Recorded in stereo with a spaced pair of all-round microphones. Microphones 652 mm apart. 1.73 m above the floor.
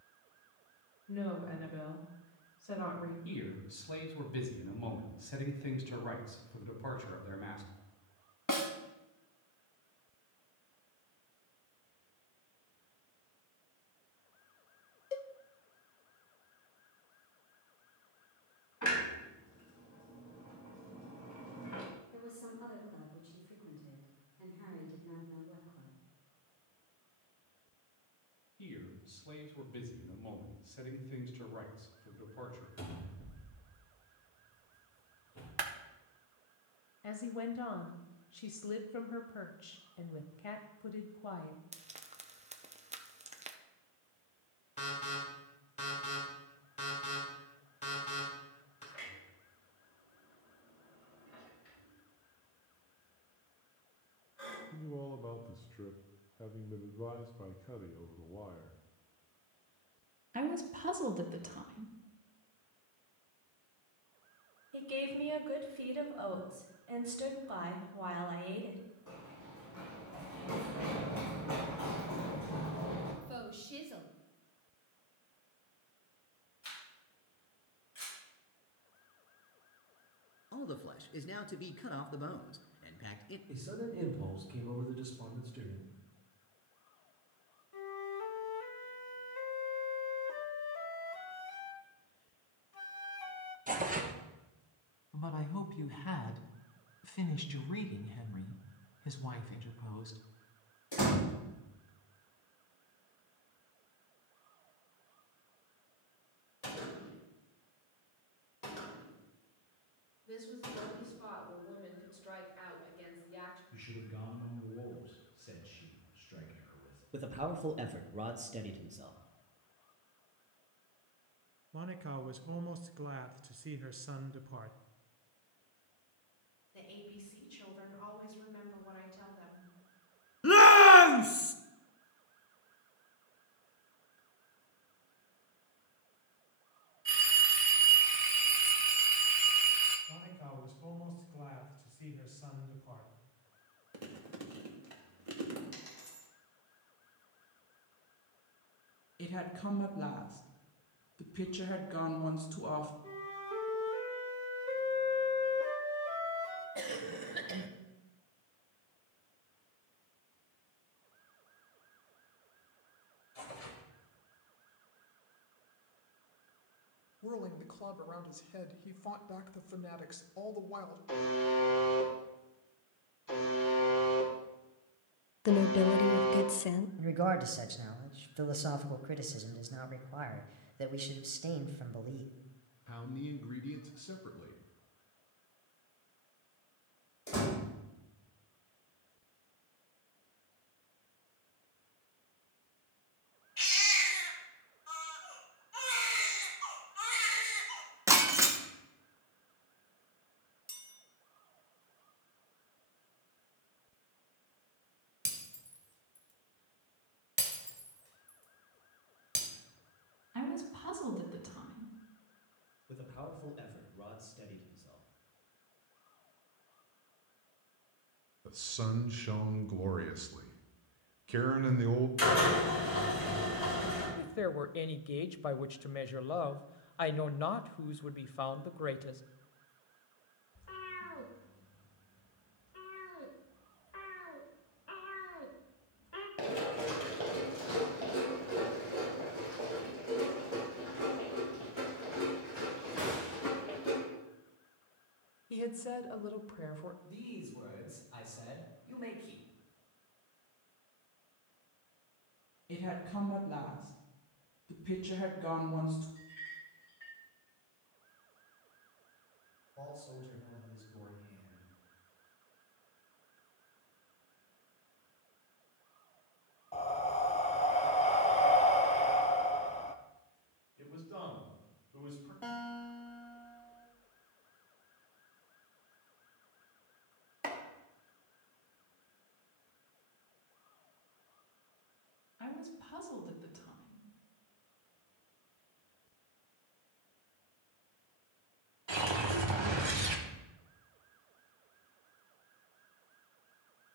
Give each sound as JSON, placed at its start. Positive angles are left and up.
{"t": 1.1, "sound": "a woman speaking", "side_deg": 60, "distance_m": 3.0}
{"t": 3.2, "sound": "a man speaking", "side_deg": 40, "distance_m": 1.7}
{"t": 8.5, "sound": "a snare drum", "side_deg": 30, "distance_m": 1.2}
{"t": 15.1, "sound": "a cowbell", "side_deg": 70, "distance_m": 0.7}
{"t": 18.8, "sound": "a clunk", "side_deg": 25, "distance_m": 3.0}
{"t": 22.1, "sound": "a woman speaking", "side_deg": 65, "distance_m": 3.0}
{"t": 28.6, "sound": "a man speaking", "side_deg": 45, "distance_m": 1.9}
{"t": 32.8, "sound": "a cupboard door", "side_deg": 25, "distance_m": 3.5}
{"t": 35.6, "sound": "a clap", "side_deg": -35, "distance_m": 0.9}
{"t": 37.0, "sound": "a woman speaking", "side_deg": 55, "distance_m": 0.7}
{"t": 41.7, "sound": "frying", "side_deg": -10, "distance_m": 0.6}
{"t": 44.8, "sound": "an alarm", "side_deg": 10, "distance_m": 3.5}
{"t": 48.9, "sound": "a clunk", "side_deg": 60, "distance_m": 6.0}
{"t": 54.7, "sound": "a man speaking", "side_deg": 5, "distance_m": 0.7}
{"t": 60.3, "sound": "a woman speaking", "side_deg": -10, "distance_m": 1.1}
{"t": 64.7, "sound": "a woman speaking", "side_deg": -55, "distance_m": 1.9}
{"t": 69.1, "sound": "running footsteps", "side_deg": 25, "distance_m": 5.0}
{"t": 73.2, "sound": "a woman speaking", "side_deg": -70, "distance_m": 1.5}
{"t": 76.6, "sound": "a camera shutter", "side_deg": 50, "distance_m": 4.5}
{"t": 80.5, "sound": "a man speaking", "side_deg": 20, "distance_m": 0.6}
{"t": 83.5, "sound": "a man speaking", "side_deg": -15, "distance_m": 2.5}
{"t": 87.7, "sound": "a flute", "side_deg": 40, "distance_m": 0.5}
{"t": 93.7, "sound": "tearing paper", "side_deg": -10, "distance_m": 0.9}
{"t": 95.1, "sound": "a woman speaking", "side_deg": 35, "distance_m": 0.8}
{"t": 100.9, "sound": "a door slam", "side_deg": 40, "distance_m": 4.0}
{"t": 106.6, "sound": "a gunshot", "side_deg": 70, "distance_m": 3.5}
{"t": 110.3, "sound": "a woman speaking", "side_deg": 85, "distance_m": 4.0}
{"t": 113.7, "sound": "a man speaking", "side_deg": 60, "distance_m": 2.0}
{"t": 117.1, "sound": "a man speaking", "side_deg": -10, "distance_m": 1.2}
{"t": 121.7, "sound": "a man speaking", "side_deg": -20, "distance_m": 0.5}
{"t": 126.7, "sound": "a woman speaking", "side_deg": 85, "distance_m": 3.5}
{"t": 130.4, "sound": "a shout", "side_deg": 25, "distance_m": 0.6}
{"t": 137.1, "sound": "a phone ringing", "side_deg": -20, "distance_m": 1.1}
{"t": 140.1, "sound": "a man speaking", "side_deg": 65, "distance_m": 3.5}
{"t": 143.9, "sound": "chewing", "side_deg": -55, "distance_m": 1.6}
{"t": 145.7, "sound": "a dropped coin", "side_deg": 50, "distance_m": 3.0}
{"t": 149.2, "sound": "a woman speaking", "side_deg": 20, "distance_m": 1.5}
{"t": 153.0, "sound": "a flute", "side_deg": -10, "distance_m": 2.5}
{"t": 156.8, "sound": "a cough", "side_deg": -35, "distance_m": 1.1}
{"t": 163.3, "sound": "tearing paper", "side_deg": 60, "distance_m": 1.5}
{"t": 167.2, "sound": "a woman speaking", "side_deg": 55, "distance_m": 0.9}
{"t": 171.1, "sound": "a buzzer", "side_deg": 30, "distance_m": 3.0}
{"t": 175.4, "sound": "a woman speaking", "side_deg": 70, "distance_m": 0.6}
{"t": 177.0, "sound": "a man speaking", "side_deg": -45, "distance_m": 0.8}
{"t": 182.9, "sound": "a man speaking", "side_deg": 30, "distance_m": 0.8}
{"t": 187.3, "sound": "a door slam", "side_deg": 25, "distance_m": 6.0}
{"t": 193.6, "sound": "a baby crying", "side_deg": 45, "distance_m": 1.8}
{"t": 198.1, "sound": "breaking glass", "side_deg": -5, "distance_m": 0.8}
{"t": 200.7, "sound": "a chime", "side_deg": 15, "distance_m": 1.2}
{"t": 205.2, "sound": "breaking glass", "side_deg": -15, "distance_m": 1.6}
{"t": 210.3, "sound": "a woman speaking", "side_deg": -30, "distance_m": 2.0}
{"t": 212.9, "sound": "a man speaking", "side_deg": 70, "distance_m": 1.9}
{"t": 218.4, "sound": "a man speaking", "side_deg": -70, "distance_m": 0.9}
{"t": 222.2, "sound": "a drill", "side_deg": 75, "distance_m": 4.5}
{"t": 224.2, "sound": "a woman speaking", "side_deg": 60, "distance_m": 0.6}
{"t": 230.6, "sound": "a cat meowing", "side_deg": 35, "distance_m": 1.5}
{"t": 236.4, "sound": "running footsteps", "side_deg": 40, "distance_m": 2.5}
{"t": 243.0, "sound": "a gunshot", "side_deg": -10, "distance_m": 1.9}
{"t": 245.5, "sound": "a woman speaking", "side_deg": 70, "distance_m": 1.0}
{"t": 247.1, "sound": "a man speaking", "side_deg": 55, "distance_m": 2.5}
{"t": 252.7, "sound": "a woman speaking", "side_deg": 35, "distance_m": 1.5}
{"t": 256.1, "sound": "a clink", "side_deg": 60, "distance_m": 5.0}
{"t": 259.8, "sound": "a man speaking", "side_deg": 70, "distance_m": 5.5}
{"t": 266.7, "sound": "breathing", "side_deg": 10, "distance_m": 0.5}
{"t": 270.8, "sound": "a man speaking", "side_deg": 55, "distance_m": 4.5}
{"t": 272.4, "sound": "a guitar", "side_deg": 5, "distance_m": 1.9}
{"t": 277.4, "sound": "chopping", "side_deg": -15, "distance_m": 1.7}
{"t": 282.4, "sound": "a woman speaking", "side_deg": 45, "distance_m": 2.5}
{"t": 288.9, "sound": "a whoosh", "side_deg": -40, "distance_m": 1.3}